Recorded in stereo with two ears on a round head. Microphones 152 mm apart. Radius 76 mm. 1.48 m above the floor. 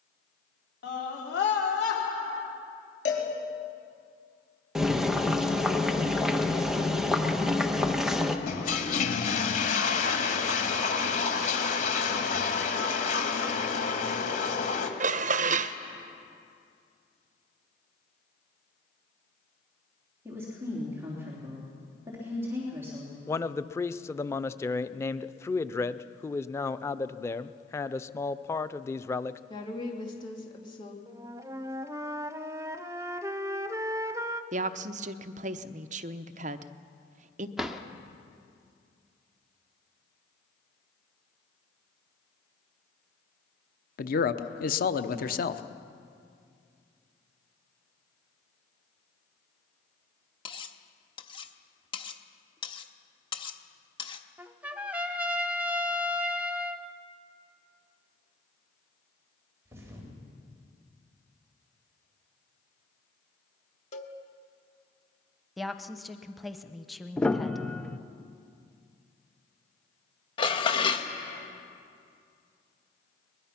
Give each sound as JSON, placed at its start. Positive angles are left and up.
{"t": 0.8, "sound": "a scream", "side_deg": 70, "distance_m": 4.0}
{"t": 3.0, "sound": "a cowbell", "side_deg": 75, "distance_m": 5.0}
{"t": 4.8, "sound": "boiling", "side_deg": 0, "distance_m": 1.1}
{"t": 8.5, "sound": "a toilet flushing", "side_deg": 50, "distance_m": 1.9}
{"t": 15.0, "sound": "dishes clattering", "side_deg": -45, "distance_m": 0.6}
{"t": 20.2, "sound": "a woman speaking", "side_deg": -15, "distance_m": 3.5}
{"t": 23.3, "sound": "a man speaking", "side_deg": 15, "distance_m": 0.6}
{"t": 29.5, "sound": "a woman speaking", "side_deg": 25, "distance_m": 3.0}
{"t": 31.1, "sound": "a flute", "side_deg": -15, "distance_m": 0.6}
{"t": 34.5, "sound": "a woman speaking", "side_deg": -45, "distance_m": 0.7}
{"t": 37.6, "sound": "a drawer", "side_deg": 0, "distance_m": 1.1}
{"t": 44.0, "sound": "a man speaking", "side_deg": 55, "distance_m": 0.9}
{"t": 50.5, "sound": "cutlery clinking", "side_deg": 30, "distance_m": 1.0}
{"t": 54.4, "sound": "a trumpet", "side_deg": -10, "distance_m": 0.7}
{"t": 59.6, "sound": "a thud", "side_deg": -15, "distance_m": 3.5}
{"t": 63.9, "sound": "a cowbell", "side_deg": 40, "distance_m": 1.5}
{"t": 65.6, "sound": "a woman speaking", "side_deg": 0, "distance_m": 0.7}
{"t": 67.2, "sound": "a piano", "side_deg": 5, "distance_m": 0.7}
{"t": 70.4, "sound": "dishes clattering", "side_deg": 30, "distance_m": 1.0}